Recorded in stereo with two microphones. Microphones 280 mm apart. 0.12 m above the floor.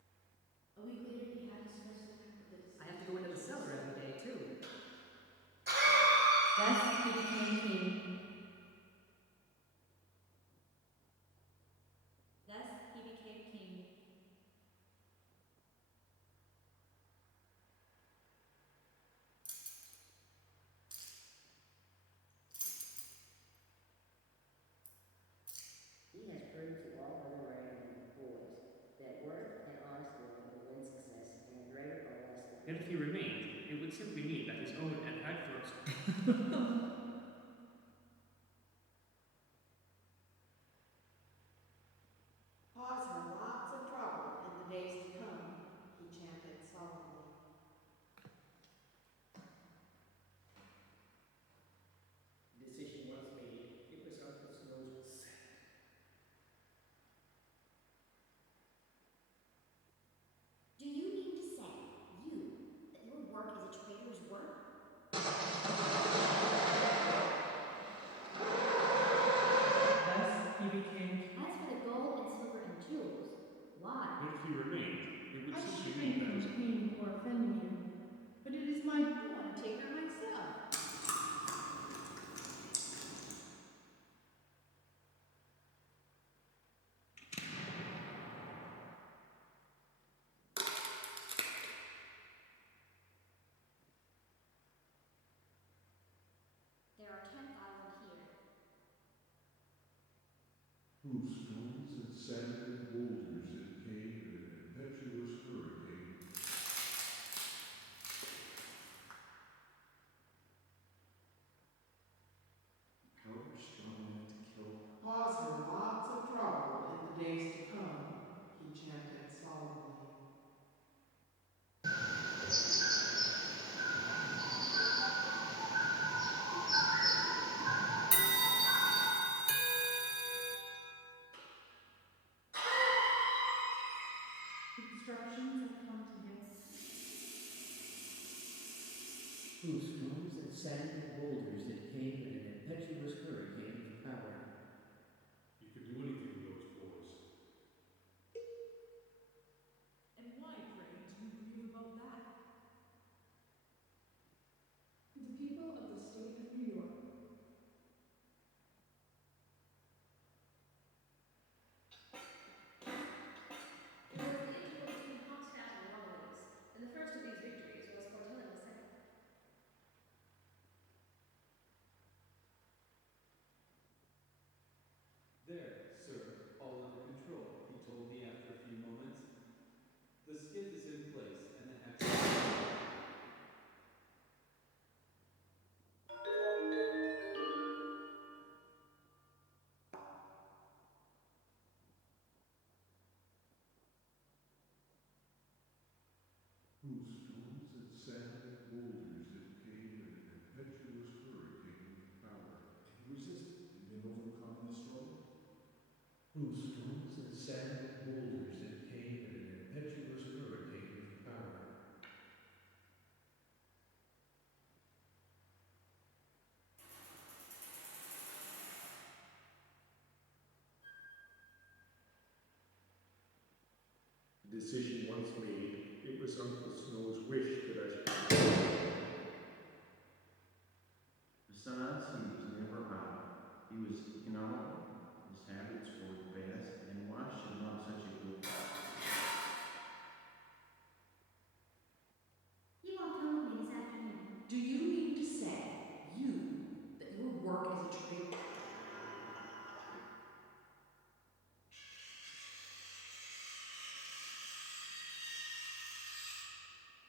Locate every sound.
0.8 s a woman speaking: 15° left (ahead or behind), 1.7 m
2.8 s a man speaking: 10° left (ahead or behind), 1.1 m
4.6 s a cough: 40° right (ahead or behind), 1.9 m
6.6 s a woman speaking: 15° right (ahead or behind), 1.9 m
12.5 s a woman speaking: 20° right (ahead or behind), 1.2 m
19.4 s keys jangling: 15° right (ahead or behind), 1.0 m
26.1 s a man speaking: 15° right (ahead or behind), 1.6 m
32.7 s a man speaking: centre (ahead or behind), 1.6 m
35.9 s a giggle: 35° right (ahead or behind), 0.9 m
42.8 s a woman speaking: 25° left (ahead or behind), 2.5 m
48.2 s footsteps: 70° right (ahead or behind), 0.6 m; by 51.6 s 15° right (ahead or behind), 5 m
52.5 s a man speaking: 35° right (ahead or behind), 2 m
55.0 s whispering: 30° right (ahead or behind), 1.6 m
60.8 s a woman speaking: 20° left (ahead or behind), 1.4 m
65.1 s sawing: 20° right (ahead or behind), 0.9 m
70.0 s a woman speaking: 5° right (ahead or behind), 2 m
71.4 s a woman speaking: 20° right (ahead or behind), 1.3 m
74.2 s a man speaking: 20° right (ahead or behind), 1.2 m
75.5 s a woman speaking: 25° left (ahead or behind), 1.5 m
79.2 s a woman speaking: 30° left (ahead or behind), 1.2 m
80.7 s chewing: 55° left (ahead or behind), 0.9 m
87.2 s an explosion: 25° left (ahead or behind), 0.5 m
90.6 s a crack: 20° right (ahead or behind), 0.7 m
97.0 s a woman speaking: 15° left (ahead or behind), 1.2 m
101.0 s a man speaking: 15° left (ahead or behind), 1.8 m
106.2 s a crack: 80° right, 1.5 m
113.0 s a man speaking: 55° right (ahead or behind), 1.8 m
115.0 s a woman speaking: 60° right (ahead or behind), 2.5 m
121.8 s a bird: 15° right (ahead or behind), 0.7 m
128.1 s a bell: centre (ahead or behind), 0.7 m
131.3 s a cough: 35° right (ahead or behind), 2.0 m
134.8 s a woman speaking: 40° left (ahead or behind), 2 m
136.4 s a running tap: 50° right (ahead or behind), 1.5 m
139.6 s a man speaking: 20° right (ahead or behind), 1.5 m
145.6 s a man speaking: 25° left (ahead or behind), 1.4 m
148.3 s a cowbell: 10° left (ahead or behind), 0.8 m
150.2 s a woman speaking: 15° left (ahead or behind), 1.1 m
155.2 s a woman speaking: 45° right (ahead or behind), 1.9 m
161.9 s a squeak: 5° left (ahead or behind), 1.0 m
164.1 s a woman speaking: 40° right (ahead or behind), 2 m
175.4 s a man speaking: 10° left (ahead or behind), 3 m
182.0 s a gunshot: 45° left (ahead or behind), 2.0 m
186.1 s a ringtone: 45° right (ahead or behind), 2 m
189.9 s a thud: 40° right (ahead or behind), 1.0 m
196.8 s a man speaking: 30° right (ahead or behind), 1.3 m
202.8 s a man speaking: 20° right (ahead or behind), 1.8 m
206.3 s a man speaking: 35° left (ahead or behind), 2.5 m
212.0 s tapping: 20° left (ahead or behind), 1.1 m
216.8 s keys jangling: 25° right (ahead or behind), 2.0 m
220.8 s a flute: 20° right (ahead or behind), 1.0 m
224.4 s a man speaking: 15° right (ahead or behind), 1.2 m
228.1 s a door slam: 30° left (ahead or behind), 1.2 m
231.5 s a man speaking: 5° left (ahead or behind), 1.8 m
238.4 s dishes clattering: 40° left (ahead or behind), 0.9 m
242.8 s a woman speaking: 50° right (ahead or behind), 1.7 m
244.5 s a woman speaking: 55° right (ahead or behind), 2.0 m
248.3 s a sliding door: 20° left (ahead or behind), 1.0 m
251.7 s cutlery clinking: 25° left (ahead or behind), 1.1 m